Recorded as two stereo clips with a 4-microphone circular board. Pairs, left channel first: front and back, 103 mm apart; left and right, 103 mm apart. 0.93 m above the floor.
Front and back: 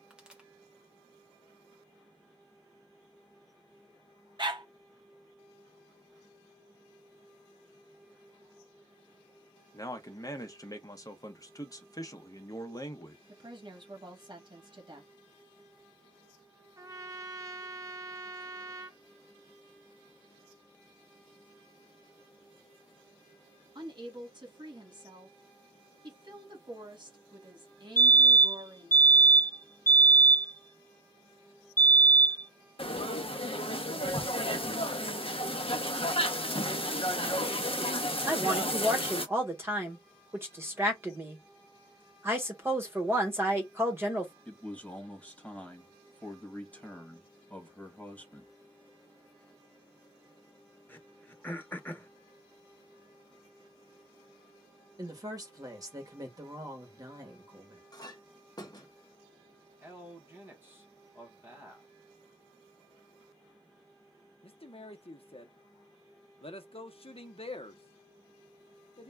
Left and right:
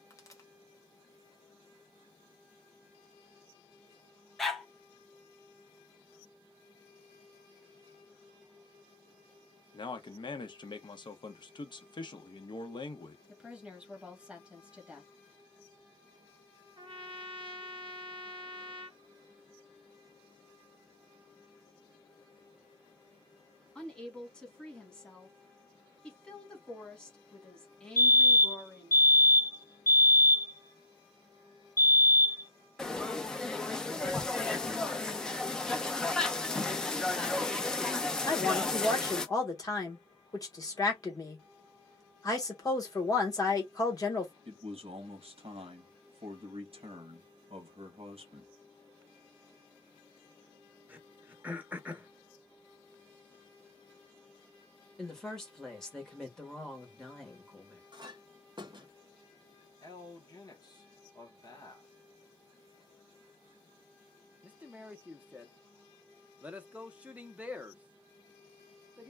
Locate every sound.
0.1 s a pop: 105° left, 0.8 m
4.4 s a dog barking: straight behind, 0.5 m
9.7 s a man speaking: 55° left, 0.7 m
13.3 s a woman speaking: 170° right, 0.9 m
16.8 s a trumpet: 125° right, 0.5 m
23.8 s a woman speaking: 165° left, 1.1 m
28.0 s a fire alarm: 40° left, 1.2 m
32.8 s frying: 5° left, 0.5 m
38.3 s a woman speaking: 125° left, 1.1 m
44.5 s a man speaking: 75° right, 0.8 m
50.9 s throat clearing: 40° right, 0.6 m
55.0 s a woman speaking: 170° left, 0.9 m
57.9 s a clink: 50° right, 0.5 m
59.8 s a man speaking: 120° left, 1.2 m
64.4 s a man speaking: 15° right, 0.6 m